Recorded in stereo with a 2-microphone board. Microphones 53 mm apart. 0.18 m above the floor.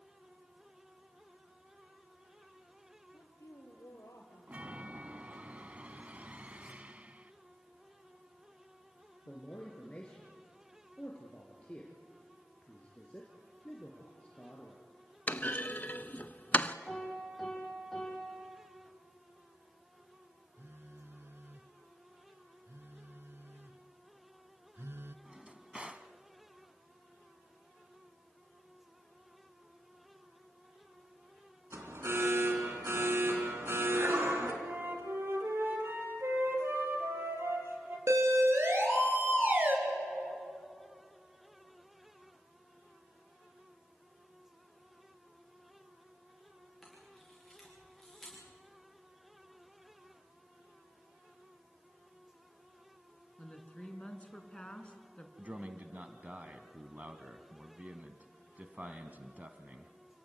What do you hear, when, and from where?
3.1 s a woman speaking: 75° left (ahead or behind), 4.5 m; by 5.4 s 65° left (ahead or behind), 5 m
4.5 s a chime: 25° right (ahead or behind), 0.6 m
9.3 s a man speaking: 20° left (ahead or behind), 3 m
15.3 s a clunk: 30° left (ahead or behind), 0.6 m
16.9 s a piano: 10° left (ahead or behind), 7 m
20.6 s a phone buzzing: 50° right (ahead or behind), 0.6 m
25.2 s a drawer: 20° right (ahead or behind), 0.9 m
31.7 s an alarm: 50° right (ahead or behind), 3 m
34.6 s a flute: 45° right (ahead or behind), 3 m
38.1 s a siren: 60° right (ahead or behind), 4 m; by 39.8 s 25° right (ahead or behind), 3 m
46.8 s a camera shutter: 5° left (ahead or behind), 10 m
53.4 s a woman speaking: 20° left (ahead or behind), 2.5 m
55.4 s a man speaking: 30° right (ahead or behind), 1.1 m